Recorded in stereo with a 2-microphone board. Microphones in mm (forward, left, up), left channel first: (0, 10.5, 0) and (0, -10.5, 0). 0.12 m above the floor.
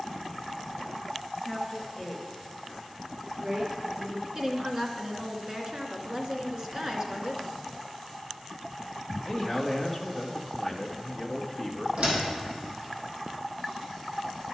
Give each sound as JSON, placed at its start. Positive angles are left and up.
{"t": 1.4, "sound": "a woman speaking", "side_deg": 10, "distance_m": 2.0}
{"t": 4.3, "sound": "a woman speaking", "side_deg": -35, "distance_m": 1.3}
{"t": 9.3, "sound": "a man speaking", "side_deg": -15, "distance_m": 1.7}
{"t": 12.0, "sound": "a door slam", "side_deg": -70, "distance_m": 3.5}